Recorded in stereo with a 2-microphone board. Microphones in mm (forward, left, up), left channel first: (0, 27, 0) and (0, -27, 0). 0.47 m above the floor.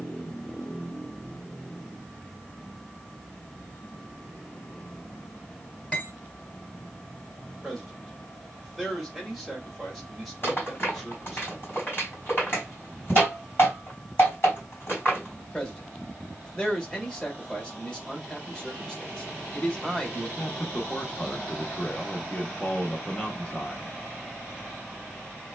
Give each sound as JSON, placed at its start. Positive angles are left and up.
{"t": 5.9, "sound": "cutlery clinking", "side_deg": 15, "distance_m": 1.9}
{"t": 7.6, "sound": "a man speaking", "side_deg": 0, "distance_m": 1.4}
{"t": 10.4, "sound": "a rattle", "side_deg": 40, "distance_m": 2.5}
{"t": 15.5, "sound": "a man speaking", "side_deg": 10, "distance_m": 1.5}
{"t": 20.4, "sound": "a man speaking", "side_deg": 20, "distance_m": 0.7}